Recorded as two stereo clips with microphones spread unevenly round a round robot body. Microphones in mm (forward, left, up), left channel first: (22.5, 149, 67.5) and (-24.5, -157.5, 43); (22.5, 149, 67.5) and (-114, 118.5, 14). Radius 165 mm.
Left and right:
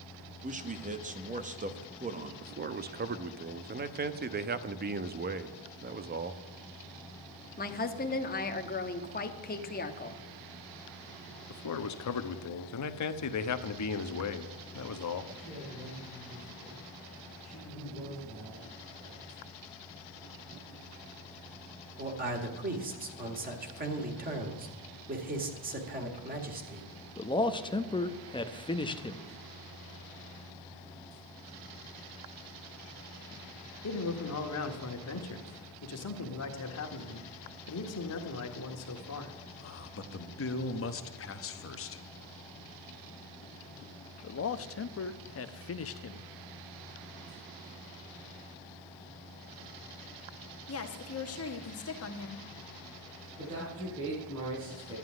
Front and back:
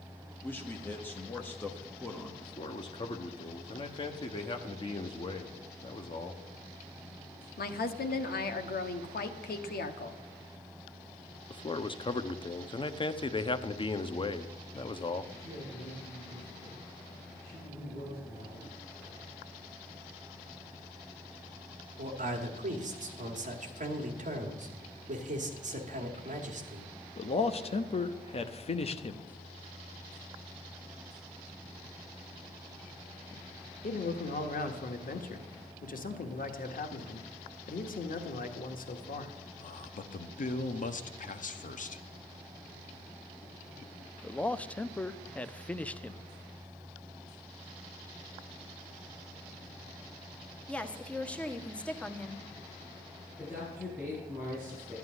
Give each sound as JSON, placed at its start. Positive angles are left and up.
{"t": 0.4, "sound": "a man speaking", "azimuth_deg": -95, "distance_m": 1.2}
{"t": 2.4, "sound": "a man speaking", "azimuth_deg": -60, "distance_m": 0.8}
{"t": 7.6, "sound": "a woman speaking", "azimuth_deg": 20, "distance_m": 1.3}
{"t": 11.5, "sound": "a man speaking", "azimuth_deg": 80, "distance_m": 1.0}
{"t": 15.4, "sound": "a man speaking", "azimuth_deg": -30, "distance_m": 5.5}
{"t": 22.0, "sound": "a man speaking", "azimuth_deg": -160, "distance_m": 1.8}
{"t": 27.2, "sound": "a man speaking", "azimuth_deg": 25, "distance_m": 0.8}
{"t": 33.8, "sound": "a man speaking", "azimuth_deg": 40, "distance_m": 1.6}
{"t": 39.6, "sound": "a man speaking", "azimuth_deg": 45, "distance_m": 1.2}
{"t": 44.2, "sound": "a man speaking", "azimuth_deg": 115, "distance_m": 0.8}
{"t": 50.7, "sound": "a woman speaking", "azimuth_deg": 110, "distance_m": 1.7}
{"t": 53.4, "sound": "a man speaking", "azimuth_deg": -65, "distance_m": 7.5}